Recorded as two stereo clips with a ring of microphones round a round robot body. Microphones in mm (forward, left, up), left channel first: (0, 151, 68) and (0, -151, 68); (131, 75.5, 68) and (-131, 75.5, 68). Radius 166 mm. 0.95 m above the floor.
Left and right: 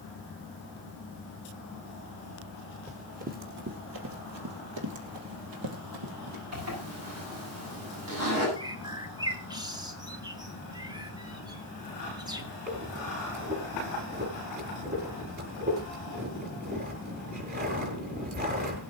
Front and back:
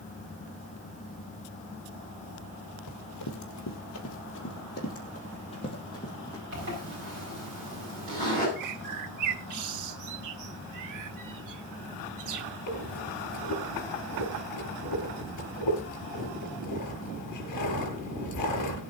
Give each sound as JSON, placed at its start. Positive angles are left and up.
{"t": 2.9, "sound": "running footsteps", "azimuth_deg": -20, "distance_m": 1.9}
{"t": 6.5, "sound": "a zipper", "azimuth_deg": -135, "distance_m": 8.5}
{"t": 8.6, "sound": "a bird", "azimuth_deg": -165, "distance_m": 0.9}
{"t": 12.7, "sound": "breathing", "azimuth_deg": -30, "distance_m": 5.0}